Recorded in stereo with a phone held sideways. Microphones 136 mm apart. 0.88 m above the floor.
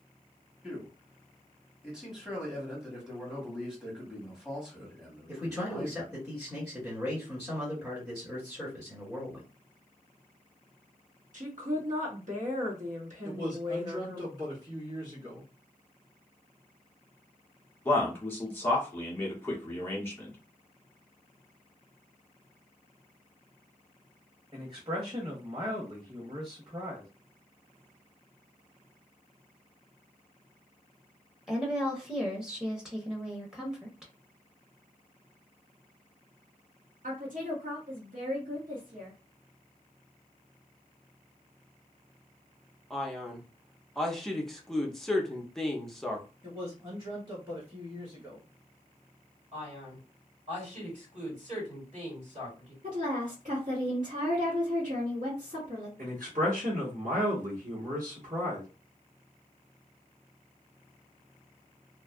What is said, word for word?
two. It seems fairly evident that if there were no beliefs, there could be no falsehood. And if we try to accept that these snakes had been raised from some other part of this Earth's surface in a whirlwind. She could not bear the impending weight. It was undreamt of but a few years ago. Blount whistled softly and made a quick rearrangement. An expression of mildly humorous surprise. Annabelle fears she has taken away your comfort. Our potato crop is very good this year. I, um, I should exclude certain things, sir. It was undreamt of but a few years ago. I, um, I should exclude certain things, Socrates. At last, Catherine, tired out with her journey, went supperless. An expression of mildly humorous surprise.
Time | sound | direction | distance
0.6 | a man speaking | 5° right (ahead or behind) | 1.2 m
5.3 | a man speaking | 15° right (ahead or behind) | 1.7 m
11.3 | a woman speaking | 60° right (ahead or behind) | 1.1 m
13.2 | a man speaking | 30° right (ahead or behind) | 1.2 m
17.9 | a man speaking | 15° left (ahead or behind) | 1.1 m
24.5 | a man speaking | 35° right (ahead or behind) | 0.9 m
31.5 | a woman speaking | 5° right (ahead or behind) | 0.7 m
37.0 | a woman speaking | 70° right (ahead or behind) | 1.0 m
42.9 | a man speaking | 5° left (ahead or behind) | 0.6 m
46.4 | a man speaking | 30° right (ahead or behind) | 1.3 m
49.5 | a man speaking | 60° right (ahead or behind) | 2 m
52.8 | a woman speaking | 65° right (ahead or behind) | 1.3 m
56.0 | a man speaking | 60° right (ahead or behind) | 1.0 m